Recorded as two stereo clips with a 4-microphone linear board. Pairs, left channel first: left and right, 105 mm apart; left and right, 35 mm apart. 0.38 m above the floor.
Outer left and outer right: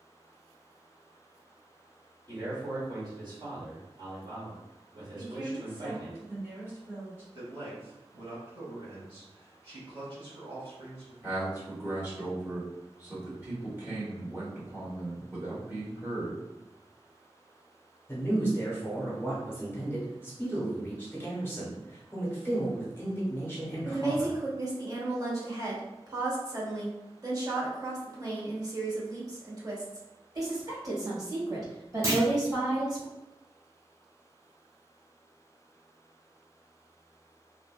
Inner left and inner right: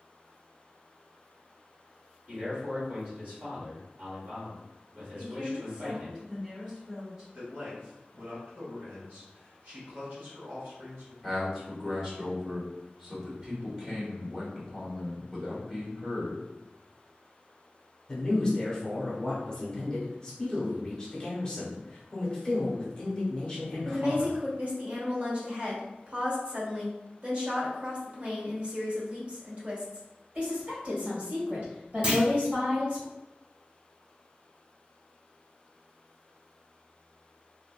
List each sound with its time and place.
2.3 s a man speaking: 45° right (ahead or behind), 1.8 m
5.2 s a woman speaking: 25° right (ahead or behind), 1.1 m
7.3 s a man speaking: 55° right (ahead or behind), 2.0 m
11.2 s a man speaking: 20° right (ahead or behind), 1.0 m
18.1 s a man speaking: 20° left (ahead or behind), 1.0 m
23.9 s a woman speaking: 35° right (ahead or behind), 0.9 m
30.4 s a woman speaking: 35° right (ahead or behind), 1.7 m
32.0 s a clunk: 35° right (ahead or behind), 0.8 m